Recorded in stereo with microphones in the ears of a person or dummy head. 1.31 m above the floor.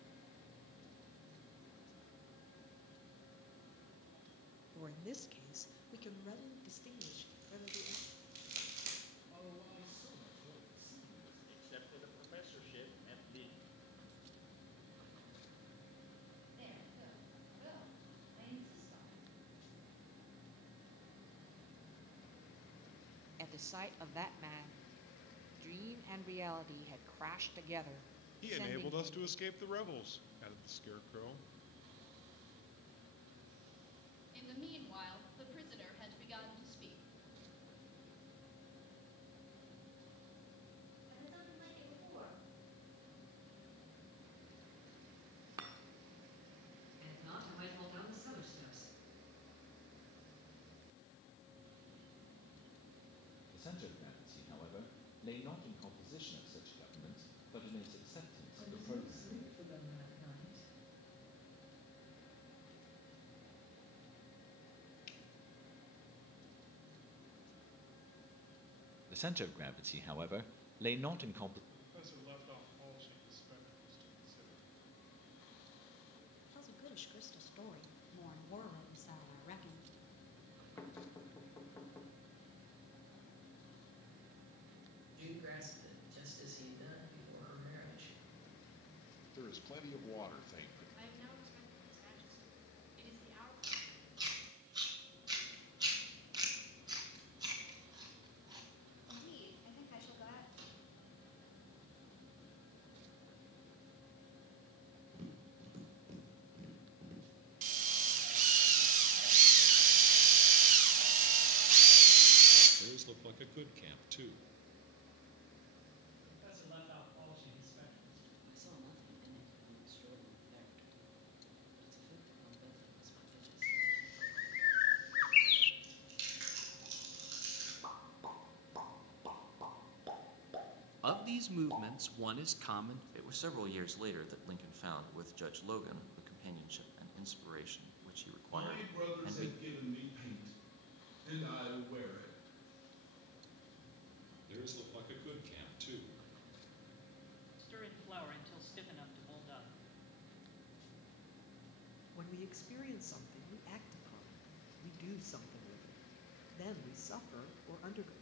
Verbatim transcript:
Or in this case, we can readily distinguish whether the Oh, I so enjoyed the scenes, except for the professorship at Lily. There, go. Go. I insist on it. At the sight of that man, dream and reality had crashed together. He enabled us him... to escape the rebels, added the Scarecrow. In the meanwhile, the prisoner had begun to speak. But I thought you liked it before. And if not, I might haul down this other steps. The centre of gravity, however, lay not in composition of such government, but in its acceptance of the program. Sleep for them that night. The centre of gravity, however, lay not in composition. The professor left off polishing the spectacles to consider. How's a goodish crystal story? More'n whirl side, I reckon. June grasped it, just as he had done it before her marriage. There is plenty of water, thank goodness. I am now expecting His Majesty. It is the hour for... Indeed, I think I shall go out. Those look like a good camp, too. The professor left off polishing his spectacles. I saw nothing in it of an extraordinary character, but its effect upon Bertha was prodigious. Of these movements, one is common. It was several years later that Lincoln found with Judge Logan the companionship and inspiration which he required. My brothers and have be- given me paint, and I'll wear it. Theirs look like a good camp, too. Stir in flour until stiff enough to mold up. When we experience something, we act upon it. We do something with it. Then we suffer or undergo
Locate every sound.
4.8 s a woman speaking: 20° right (ahead or behind), 0.7 m; by 8.0 s 55° left (ahead or behind), 2.5 m
7.0 s a crack: 45° right (ahead or behind), 3.5 m
9.3 s a man speaking: 10° right (ahead or behind), 1.7 m
11.5 s a man speaking: 35° left (ahead or behind), 1.4 m
16.6 s a woman speaking: 45° right (ahead or behind), 3.5 m
23.4 s a woman speaking: 15° right (ahead or behind), 0.6 m
28.4 s a man speaking: 55° left (ahead or behind), 0.6 m
34.3 s a woman speaking: centre (ahead or behind), 3 m
41.1 s a woman speaking: 65° right (ahead or behind), 5.5 m
45.6 s a chime: 25° right (ahead or behind), 1.0 m
47.0 s a man speaking: 85° right, 5.5 m
53.5 s a man speaking: 25° left (ahead or behind), 1.3 m
58.6 s a woman speaking: 5° right (ahead or behind), 3 m
65.1 s a finger snap: 50° left (ahead or behind), 1.3 m
69.1 s a man speaking: 10° right (ahead or behind), 0.5 m
71.7 s a man speaking: 25° right (ahead or behind), 2.5 m
76.5 s a woman speaking: 45° left (ahead or behind), 1.6 m
80.8 s knocking: 15° left (ahead or behind), 1.5 m
85.2 s a man speaking: 70° right (ahead or behind), 6 m
89.3 s a man speaking: 20° left (ahead or behind), 1.3 m
91.0 s a woman speaking: 5° right (ahead or behind), 3 m
93.6 s chewing: 25° right (ahead or behind), 1.5 m
99.1 s a woman speaking: 65° left (ahead or behind), 2.5 m
100.5 s a microwave: 65° right (ahead or behind), 3 m
105.1 s tapping: 35° right (ahead or behind), 3.5 m
107.6 s a drill: 40° right (ahead or behind), 1.4 m
112.8 s a man speaking: 45° right (ahead or behind), 0.8 m
116.2 s a man speaking: 50° right (ahead or behind), 4 m
118.4 s a man speaking: 45° right (ahead or behind), 2.5 m
123.6 s a bird: 50° left (ahead or behind), 0.5 m
125.8 s chewing: 60° right (ahead or behind), 3 m
127.8 s a pop: 35° right (ahead or behind), 3 m
131.0 s a man speaking: 75° right (ahead or behind), 0.6 m
133.1 s a man speaking: 80° right, 0.7 m
138.5 s a man speaking: 60° right (ahead or behind), 4.5 m
144.5 s a man speaking: 50° right (ahead or behind), 3.5 m
147.6 s a man speaking: 10° left (ahead or behind), 2.5 m
152.2 s a man speaking: 45° left (ahead or behind), 1.2 m